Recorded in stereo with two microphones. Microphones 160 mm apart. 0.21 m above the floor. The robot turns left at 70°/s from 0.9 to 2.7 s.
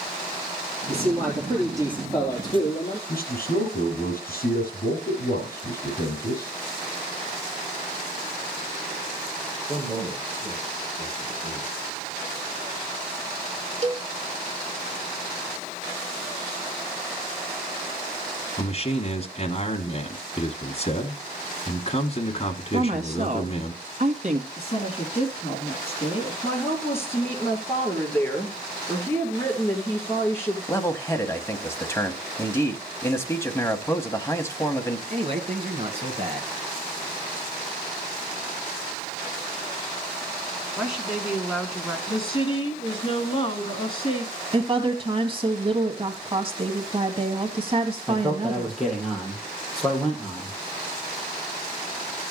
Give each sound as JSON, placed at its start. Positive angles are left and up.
{"t": 0.9, "sound": "a man speaking", "azimuth_deg": -95, "distance_m": 4.5}
{"t": 3.1, "sound": "a man speaking", "side_deg": 60, "distance_m": 4.0}
{"t": 9.7, "sound": "a man speaking", "side_deg": 5, "distance_m": 6.0}
{"t": 13.8, "sound": "a cowbell", "side_deg": -40, "distance_m": 0.7}
{"t": 18.6, "sound": "a man speaking", "side_deg": 40, "distance_m": 1.6}
{"t": 22.7, "sound": "a woman speaking", "side_deg": -50, "distance_m": 1.9}
{"t": 24.6, "sound": "a woman speaking", "side_deg": 35, "distance_m": 2.5}
{"t": 26.4, "sound": "a woman speaking", "side_deg": 15, "distance_m": 4.0}
{"t": 30.7, "sound": "a man speaking", "side_deg": 15, "distance_m": 1.2}
{"t": 35.1, "sound": "a man speaking", "side_deg": -40, "distance_m": 1.7}
{"t": 40.8, "sound": "a woman speaking", "side_deg": -5, "distance_m": 2.5}
{"t": 42.1, "sound": "a woman speaking", "side_deg": 30, "distance_m": 2.5}
{"t": 44.5, "sound": "a woman speaking", "side_deg": -35, "distance_m": 1.5}
{"t": 48.1, "sound": "a man speaking", "side_deg": 0, "distance_m": 6.0}